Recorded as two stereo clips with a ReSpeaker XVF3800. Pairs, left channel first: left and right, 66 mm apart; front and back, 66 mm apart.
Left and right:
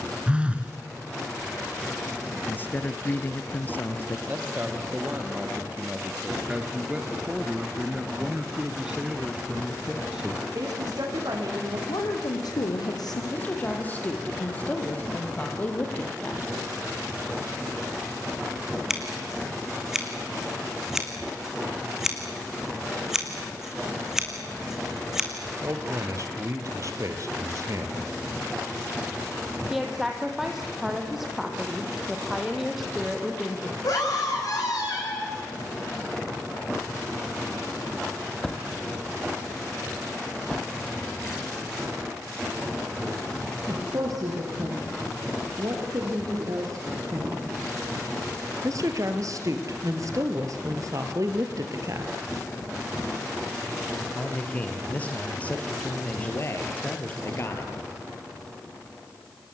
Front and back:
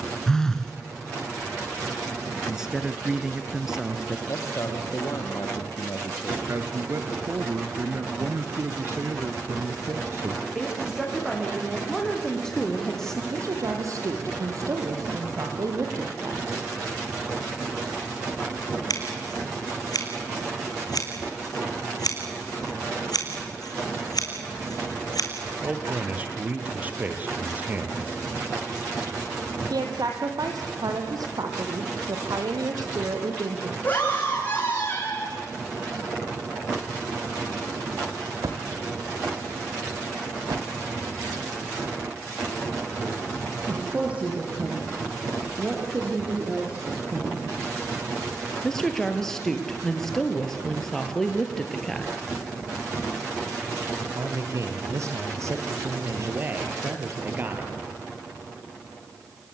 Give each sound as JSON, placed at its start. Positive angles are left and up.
{"t": 0.3, "sound": "a phone buzzing", "azimuth_deg": -65, "distance_m": 1.3}
{"t": 2.5, "sound": "a man speaking", "azimuth_deg": 110, "distance_m": 1.2}
{"t": 4.3, "sound": "a man speaking", "azimuth_deg": -30, "distance_m": 3.0}
{"t": 6.5, "sound": "a man speaking", "azimuth_deg": -160, "distance_m": 1.9}
{"t": 10.6, "sound": "a woman speaking", "azimuth_deg": -100, "distance_m": 5.5}
{"t": 11.9, "sound": "a woman speaking", "azimuth_deg": 80, "distance_m": 5.0}
{"t": 13.3, "sound": "a woman speaking", "azimuth_deg": 155, "distance_m": 4.0}
{"t": 18.9, "sound": "scissors", "azimuth_deg": -10, "distance_m": 2.5}
{"t": 25.6, "sound": "a man speaking", "azimuth_deg": -120, "distance_m": 2.5}
{"t": 29.7, "sound": "a woman speaking", "azimuth_deg": -175, "distance_m": 3.5}
{"t": 33.8, "sound": "a scream", "azimuth_deg": 65, "distance_m": 7.0}
{"t": 38.4, "sound": "a drawer", "azimuth_deg": 170, "distance_m": 2.5}
{"t": 43.7, "sound": "a woman speaking", "azimuth_deg": -110, "distance_m": 5.0}
{"t": 48.6, "sound": "a woman speaking", "azimuth_deg": -80, "distance_m": 2.5}
{"t": 54.1, "sound": "a man speaking", "azimuth_deg": 155, "distance_m": 3.0}
{"t": 56.2, "sound": "a man speaking", "azimuth_deg": 130, "distance_m": 2.5}